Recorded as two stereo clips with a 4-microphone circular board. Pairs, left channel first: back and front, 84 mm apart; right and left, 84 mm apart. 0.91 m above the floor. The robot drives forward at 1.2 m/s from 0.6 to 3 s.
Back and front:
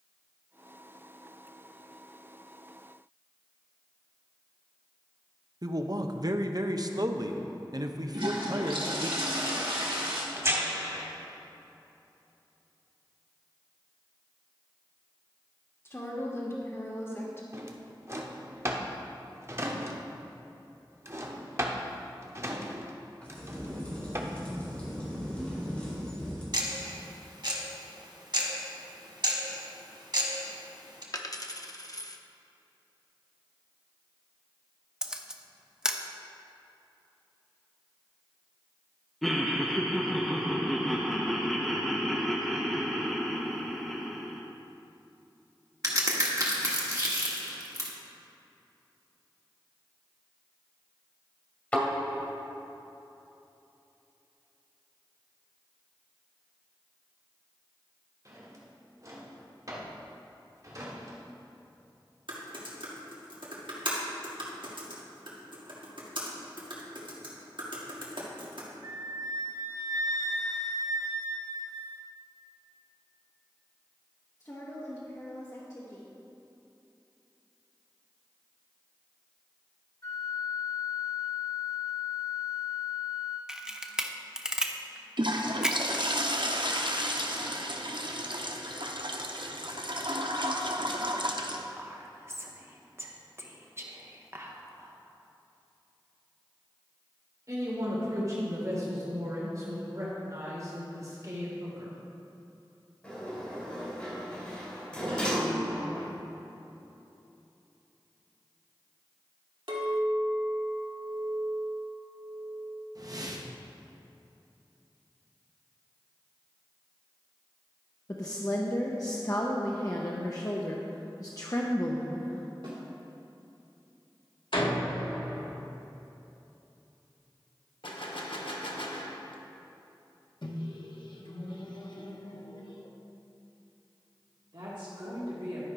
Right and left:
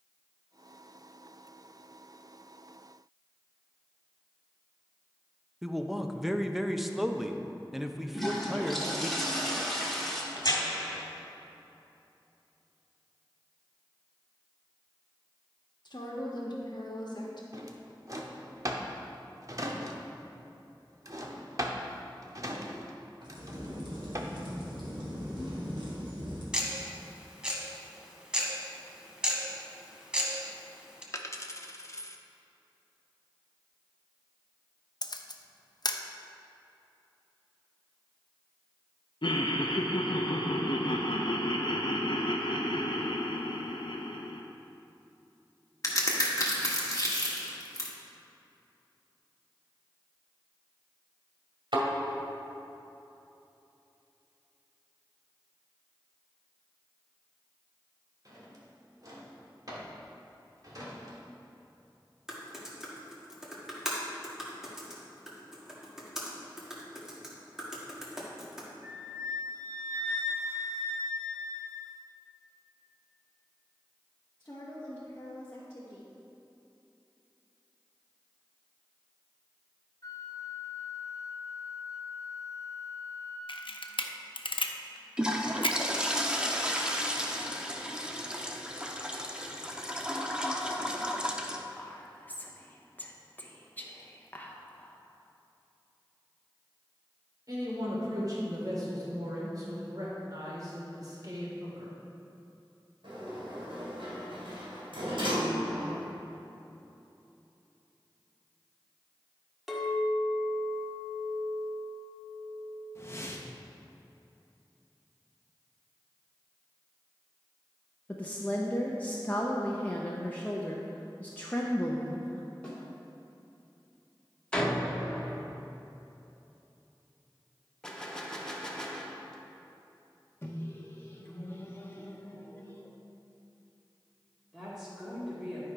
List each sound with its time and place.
5.6 s a man speaking: 5° left, 0.5 m
8.1 s a toilet flushing: straight ahead, 1.7 m
10.3 s tearing paper: 55° right, 1.6 m
15.8 s a woman speaking: 120° right, 1.1 m
17.5 s a drawer: 50° left, 0.7 m
23.2 s a crack: 105° left, 2.5 m
26.5 s ticking: 10° left, 1.3 m
31.1 s a dropped coin: 140° right, 0.6 m
35.0 s a camera shutter: 80° right, 0.5 m
39.2 s laughter: 90° right, 0.5 m
45.8 s a crack: 45° right, 1.4 m
51.7 s a thud: 105° left, 2 m
58.2 s a drawer: 45° left, 1.5 m
62.3 s typing on a keyboard: 5° left, 1.6 m
68.8 s a flute: 40° left, 0.7 m
74.4 s a woman speaking: 145° right, 1.1 m
80.0 s a flute: 135° right, 1.2 m
83.5 s a camera shutter: 80° right, 0.5 m
85.2 s a toilet flushing: 10° left, 0.7 m
91.8 s whispering: 35° right, 0.9 m
97.5 s a man speaking: 50° left, 2.5 m
103.0 s a sliding door: 105° left, 3 m
109.7 s a clink: 5° left, 1.5 m
113.0 s a whoosh: 35° right, 0.8 m
118.1 s a woman speaking: 155° right, 0.7 m
122.6 s a snare drum: 15° right, 2.5 m
124.5 s a door slam: 170° right, 1.2 m
127.8 s a gunshot: 170° right, 0.9 m
130.4 s a microwave: 150° right, 0.8 m
134.5 s a woman speaking: 10° left, 2.0 m